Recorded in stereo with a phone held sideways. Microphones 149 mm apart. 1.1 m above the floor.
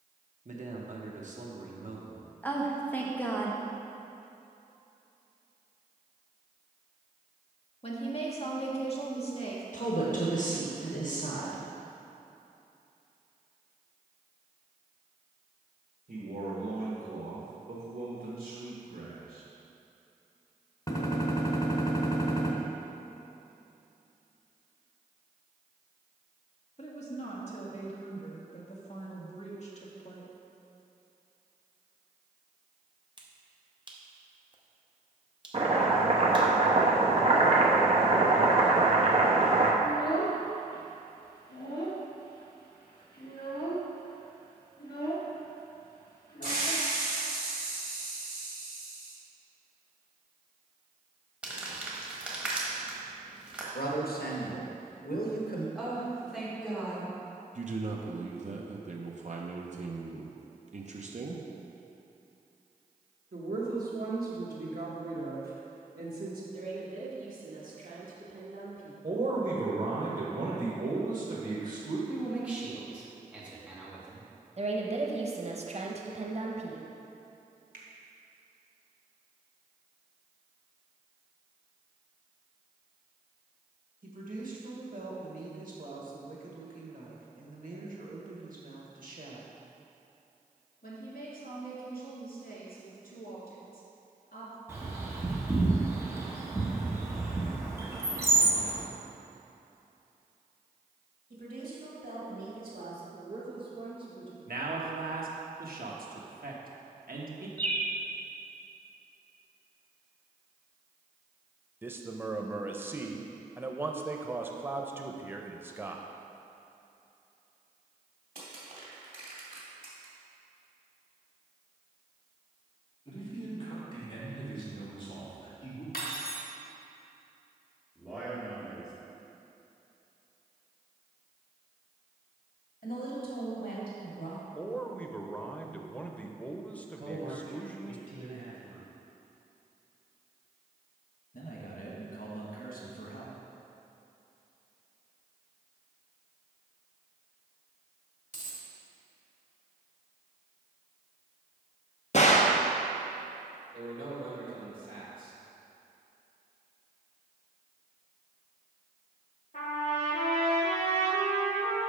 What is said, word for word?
Madame uttered a slumbering moan. Oh, thank God. When he makes only occasional mistakes, Talbot took a seat at his side. He wore a loincloth of woven sweetgrass. But it was not till eight hundred that the final breach took place. Brother Samuel, will you come? Oh, thank God. You do not believe that, that they will find anything interesting? The worthless ones were to be got rid of, and since there ain't a bit of use in us trying to depend on people. Or we've arrived at one of the oldest of the excluding. We'll make shields, answered Anna with him. There ain't a bit of use in us trying to depend on people. He produced from a belt beneath his blouse a wicked-looking knife, and the manager opened his mouth to shout. When he makes only occasional mistakes with two objects, I'll... He produced from a belt beneath his blouse the worthless ones were to... Now at last the shots took effect, and he... This the Murra-Murra see, and at once they caused clouds to appear in the sky. But if he had cut the end of his nose off, he would... Lionize. And the little toad went and brought... Or we've arrived at one of the oldest of the exclusions. Then I got out and called on Carson for help. They were no longer telling facts.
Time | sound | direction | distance
0.5 | a man speaking | 55° right (ahead or behind) | 1.1 m
2.4 | a woman speaking | 10° left (ahead or behind) | 1.0 m
7.8 | a woman speaking | 45° left (ahead or behind) | 1.1 m
9.7 | a woman speaking | 60° left (ahead or behind) | 1.2 m
16.1 | a man speaking | 80° right | 1.4 m
20.9 | a gunshot | 25° left (ahead or behind) | 1.0 m
26.8 | a woman speaking | 50° left (ahead or behind) | 1.3 m
33.2 | a finger snap | 30° right (ahead or behind) | 0.8 m
35.5 | chopping | 45° right (ahead or behind) | 0.9 m
39.8 | a child speaking | 90° left | 0.7 m
46.4 | a hiss | 55° right (ahead or behind) | 2.5 m
51.4 | crumpling | 10° right (ahead or behind) | 1.4 m
53.7 | a man speaking | 85° left | 1.0 m
55.8 | a woman speaking | 5° right (ahead or behind) | 2.5 m
57.5 | a man speaking | 50° right (ahead or behind) | 0.6 m
63.3 | a woman speaking | 80° right | 1.0 m
66.5 | a woman speaking | 75° right (ahead or behind) | 1.9 m
69.0 | a man speaking | 60° right (ahead or behind) | 1.1 m
72.1 | a man speaking | 10° right (ahead or behind) | 1.8 m
74.6 | a woman speaking | 45° right (ahead or behind) | 0.8 m
77.7 | a finger snap | 70° right (ahead or behind) | 1.2 m
84.0 | a woman speaking | 65° right (ahead or behind) | 1.5 m
90.8 | a woman speaking | 80° left | 2 m
94.7 | a bird | 20° right (ahead or behind) | 1.2 m
101.3 | a woman speaking | 75° right (ahead or behind) | 2 m
103.1 | a woman speaking | 35° right (ahead or behind) | 1.5 m
104.5 | a man speaking | 75° right (ahead or behind) | 1.1 m
107.6 | a bird | 10° left (ahead or behind) | 1.0 m
111.8 | a man speaking | 15° right (ahead or behind) | 0.5 m
118.3 | crushing | 70° right (ahead or behind) | 2 m
123.0 | a man speaking | 35° left (ahead or behind) | 2.5 m
125.9 | cutlery clinking | 75° left (ahead or behind) | 1.1 m
128.0 | a man speaking | 5° right (ahead or behind) | 2.5 m
132.8 | a woman speaking | 85° left | 2 m
134.6 | a man speaking | 10° left (ahead or behind) | 0.6 m
137.0 | a man speaking | 50° right (ahead or behind) | 1.2 m
141.3 | a man speaking | 65° left (ahead or behind) | 1.2 m
148.3 | a dropped coin | 55° left (ahead or behind) | 1.1 m
152.1 | a gunshot | 50° left (ahead or behind) | 0.7 m
153.7 | a man speaking | 70° right (ahead or behind) | 2.0 m
159.5 | a trumpet | 60° left (ahead or behind) | 2 m